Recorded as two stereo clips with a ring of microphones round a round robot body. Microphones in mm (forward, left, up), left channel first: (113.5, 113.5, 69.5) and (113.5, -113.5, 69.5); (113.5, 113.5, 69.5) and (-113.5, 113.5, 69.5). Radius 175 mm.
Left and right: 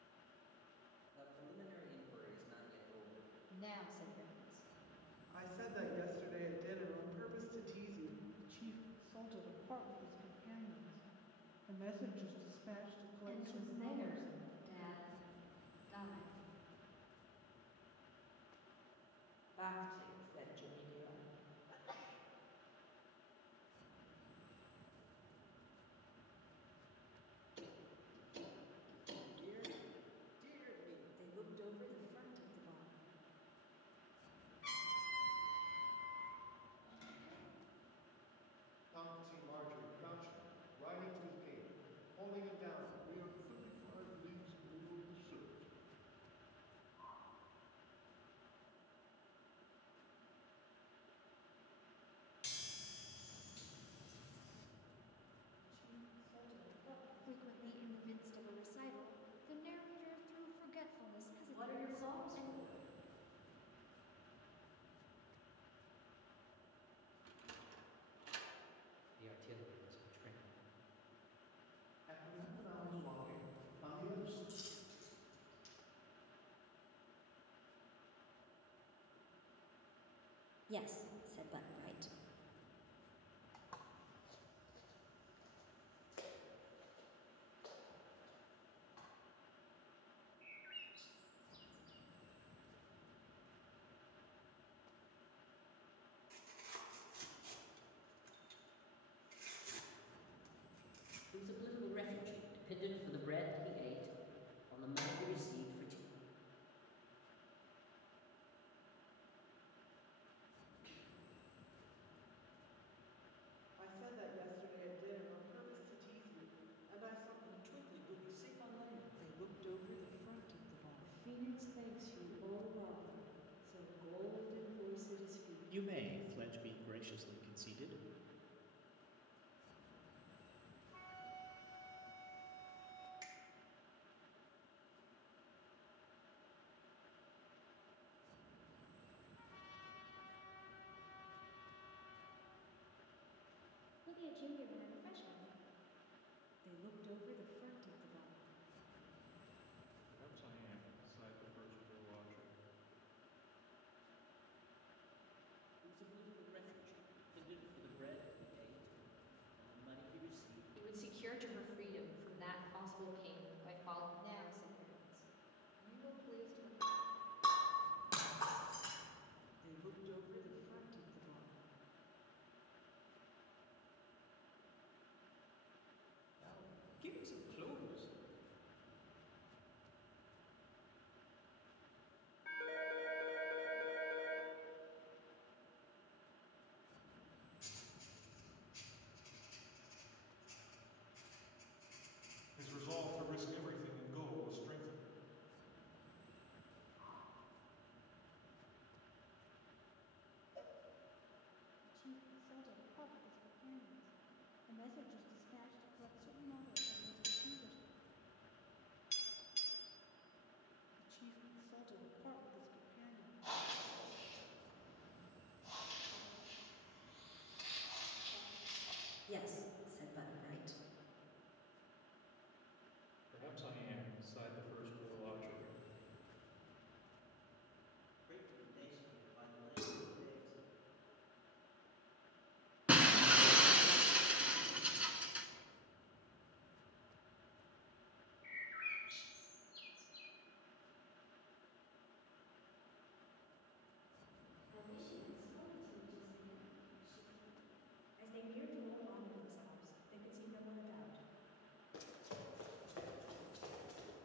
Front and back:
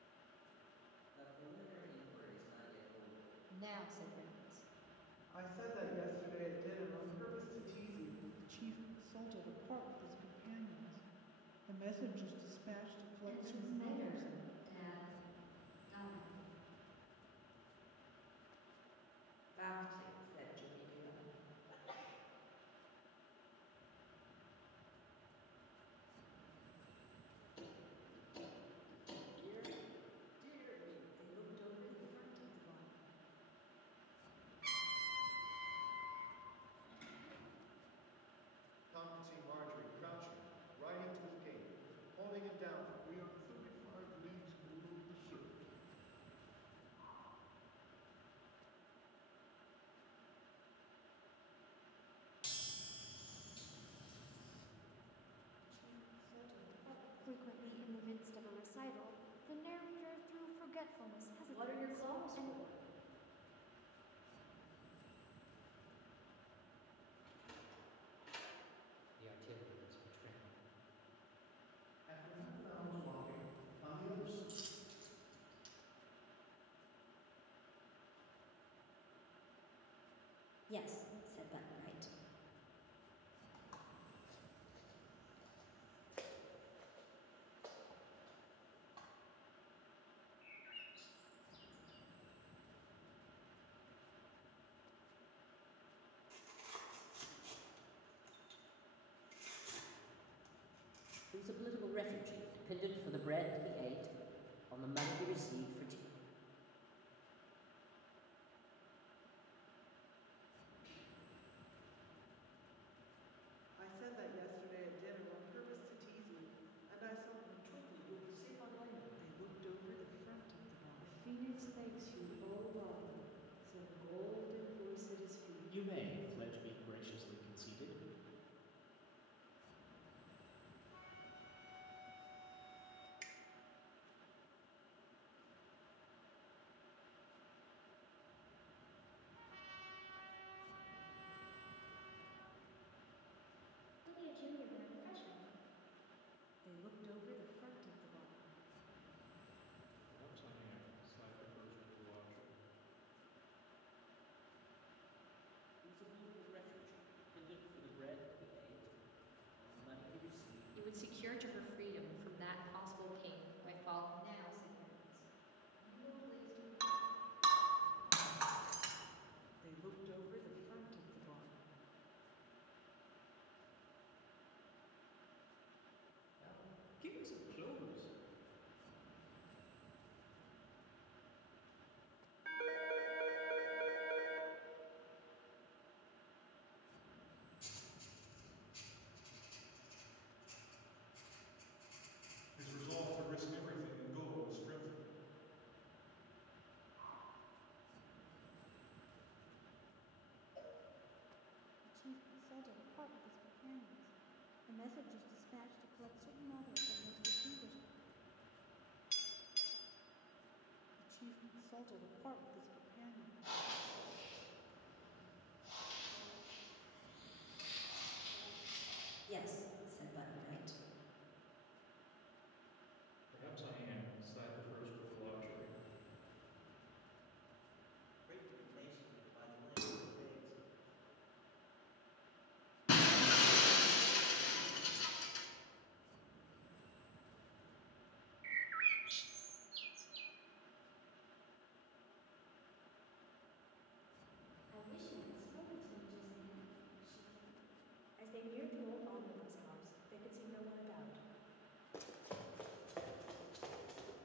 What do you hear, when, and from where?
1.1 s a man speaking: 20° right, 1.4 m; by 3.3 s 5° right, 2 m
3.5 s a woman speaking: 130° left, 1.0 m
5.3 s a woman speaking: 75° right, 1.4 m
8.4 s a woman speaking: 170° right, 0.8 m
13.3 s a woman speaking: 10° left, 2 m
19.6 s a woman speaking: 35° left, 1.6 m
21.7 s a sneeze: 35° left, 0.8 m
27.6 s ticking: 70° right, 1.9 m
29.3 s a woman speaking: 120° right, 0.8 m
31.2 s a woman speaking: 15° right, 1.8 m
34.6 s a trumpet: 135° left, 1.4 m
36.8 s a drawer: 85° left, 2 m
38.9 s a man speaking: 145° left, 2.5 m
43.0 s a man speaking: 90° right, 1.0 m
47.0 s a whoosh: 15° left, 2.5 m
52.4 s a chime: 65° left, 1.3 m
55.6 s a woman speaking: 150° left, 2.5 m
57.3 s a woman speaking: 75° left, 0.9 m
61.5 s a woman speaking: 120° left, 2 m
67.2 s a sliding door: 90° right, 0.6 m
69.2 s a man speaking: 130° right, 1.0 m
72.1 s a man speaking: 35° left, 2.5 m
74.5 s a dropped coin: 110° left, 1.9 m
80.7 s a woman speaking: 40° right, 0.8 m
83.5 s footsteps: straight ahead, 1.3 m; by 89.1 s 110° left, 3 m
90.4 s a bird: 5° left, 1.6 m
96.3 s tearing paper: 120° right, 0.8 m
101.3 s a man speaking: 105° left, 0.9 m
105.0 s tapping: 45° left, 3 m
110.8 s whispering: 15° left, 2.5 m
113.7 s a woman speaking: 150° right, 1.0 m
117.4 s a man speaking: 75° right, 1.3 m
119.2 s a woman speaking: 35° left, 1.1 m
121.0 s a woman speaking: 140° right, 0.9 m
125.7 s a man speaking: 60° right, 0.9 m
130.9 s a flute: 15° left, 1.6 m
133.2 s a finger snap: 150° right, 0.7 m
139.3 s a trumpet: 115° left, 1.0 m
144.1 s a woman speaking: 25° left, 1.8 m
146.6 s a woman speaking: 100° right, 0.7 m
150.1 s a man speaking: 25° left, 1.4 m
155.8 s a man speaking: 95° right, 0.9 m
160.8 s a woman speaking: straight behind, 1.1 m
164.1 s a woman speaking: 25° left, 1.9 m
166.8 s breaking glass: 170° left, 1.0 m
169.6 s a woman speaking: 85° left, 1.9 m
176.4 s a man speaking: 35° left, 1.1 m
182.4 s a phone ringing: 140° left, 1.1 m
187.6 s writing: 65° left, 2 m
192.6 s a man speaking: 25° left, 3 m
197.0 s a whoosh: 140° left, 1.0 m
200.6 s a cowbell: 20° left, 1.3 m
201.8 s a woman speaking: 130° left, 0.6 m
206.8 s tapping: 45° left, 1.4 m
211.0 s a woman speaking: 75° left, 1.0 m
213.4 s breathing: 30° left, 3 m
219.3 s a woman speaking: 60° left, 3 m
223.3 s a man speaking: 35° left, 3 m
228.3 s a man speaking: 105° left, 3 m
229.8 s dishes clattering: 160° left, 1.7 m
232.9 s breaking glass: 5° right, 0.8 m
238.4 s a bird: 145° left, 0.5 m
244.7 s a woman speaking: 85° left, 2.5 m
248.2 s a woman speaking: 100° left, 2 m
251.9 s running footsteps: 80° left, 1.0 m; by 254.2 s 90° left, 3 m